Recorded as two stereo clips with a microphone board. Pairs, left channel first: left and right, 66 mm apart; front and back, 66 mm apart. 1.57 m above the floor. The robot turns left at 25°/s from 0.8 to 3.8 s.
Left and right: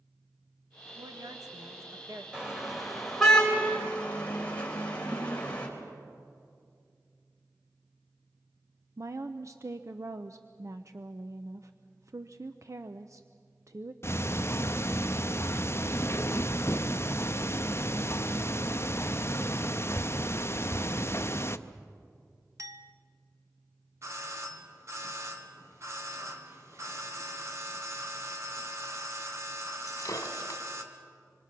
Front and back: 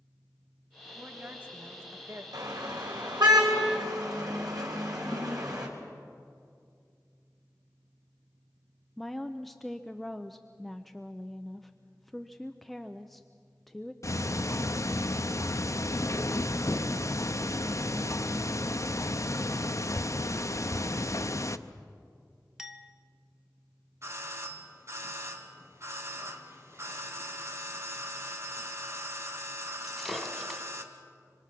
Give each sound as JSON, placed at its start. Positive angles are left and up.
{"t": 0.9, "sound": "a woman speaking", "azimuth_deg": -100, "distance_m": 1.9}
{"t": 2.3, "sound": "a car horn", "azimuth_deg": -165, "distance_m": 4.0}
{"t": 5.1, "sound": "a snare drum", "azimuth_deg": -60, "distance_m": 7.5}
{"t": 9.0, "sound": "a woman speaking", "azimuth_deg": -85, "distance_m": 0.7}
{"t": 14.0, "sound": "ticking", "azimuth_deg": 35, "distance_m": 0.6}
{"t": 22.6, "sound": "a clink", "azimuth_deg": -100, "distance_m": 0.9}
{"t": 24.0, "sound": "a doorbell", "azimuth_deg": -135, "distance_m": 1.6}
{"t": 29.8, "sound": "breaking glass", "azimuth_deg": 95, "distance_m": 1.8}